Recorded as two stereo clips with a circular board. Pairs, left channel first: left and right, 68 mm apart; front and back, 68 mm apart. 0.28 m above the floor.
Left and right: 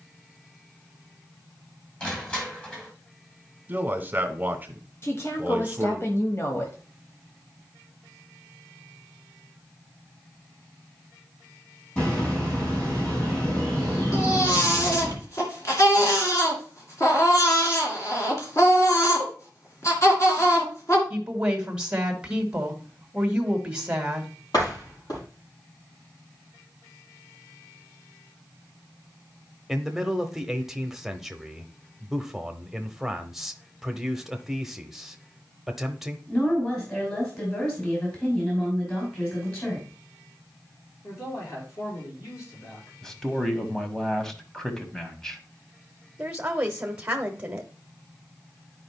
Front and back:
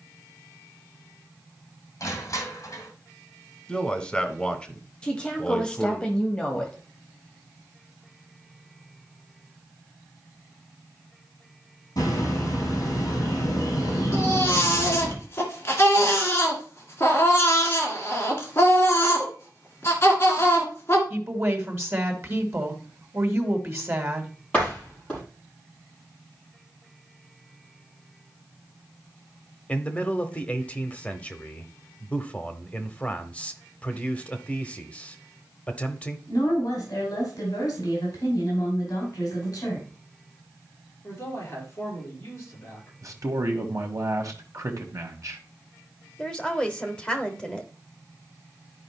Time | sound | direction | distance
2.0 | crushing | 25° left | 3 m
3.7 | a man speaking | 65° right | 1.1 m
5.0 | a woman speaking | 70° left | 1.2 m
12.0 | a bird | 30° left | 5 m
14.1 | a baby crying | 50° left | 2.5 m
21.1 | a woman speaking | 155° right | 1.7 m
24.5 | a door slam | 70° left | 5 m
29.7 | a man speaking | 20° right | 0.9 m
36.3 | a woman speaking | 30° left | 5.5 m
41.0 | a man speaking | 50° left | 4.5 m
43.0 | a man speaking | 170° left | 1.5 m
46.2 | a woman speaking | 65° right | 0.9 m